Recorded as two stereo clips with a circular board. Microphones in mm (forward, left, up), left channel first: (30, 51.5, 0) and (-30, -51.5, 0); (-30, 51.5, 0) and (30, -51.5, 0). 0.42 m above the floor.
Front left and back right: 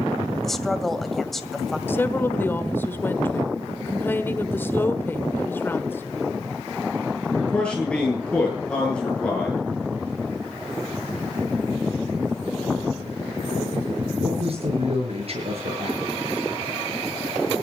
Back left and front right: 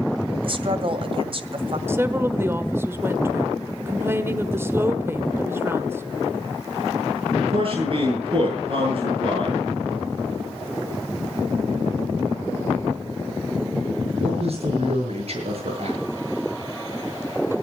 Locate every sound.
0.4 s a woman speaking: 25° right, 2.0 m
1.9 s a woman speaking: straight ahead, 1.4 m
7.4 s a man speaking: 20° right, 9.5 m
14.2 s a man speaking: 90° right, 7.5 m